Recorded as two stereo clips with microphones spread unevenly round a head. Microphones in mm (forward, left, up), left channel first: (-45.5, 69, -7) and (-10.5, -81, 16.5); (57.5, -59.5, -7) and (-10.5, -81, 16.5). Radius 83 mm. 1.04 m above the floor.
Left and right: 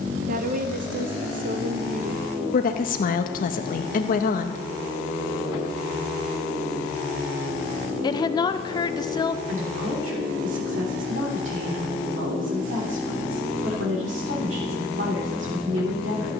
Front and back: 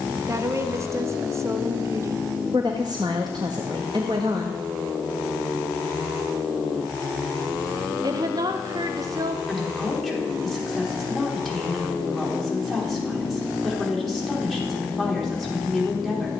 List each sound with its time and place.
0.3 s a woman speaking: 105° right, 0.9 m
2.5 s a woman speaking: 130° left, 1.0 m
8.0 s a woman speaking: 145° left, 0.6 m
9.5 s a woman speaking: 70° right, 3.5 m